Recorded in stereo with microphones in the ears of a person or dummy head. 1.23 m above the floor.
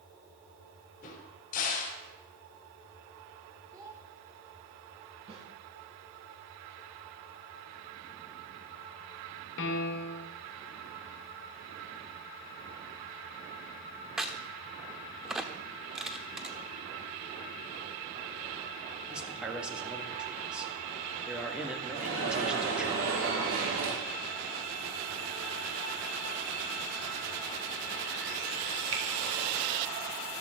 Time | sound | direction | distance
1.0 | a crack | 45° left (ahead or behind) | 4.5 m
3.7 | a child speaking | 20° right (ahead or behind) | 1.1 m
5.3 | a snare drum | 35° right (ahead or behind) | 6 m
9.6 | a piano | 65° left (ahead or behind) | 1.3 m
14.2 | a crack | 5° right (ahead or behind) | 1.0 m
19.1 | a man speaking | 5° right (ahead or behind) | 2 m
21.9 | an alarm | 65° right (ahead or behind) | 2.5 m
28.9 | a finger snap | 70° right (ahead or behind) | 3 m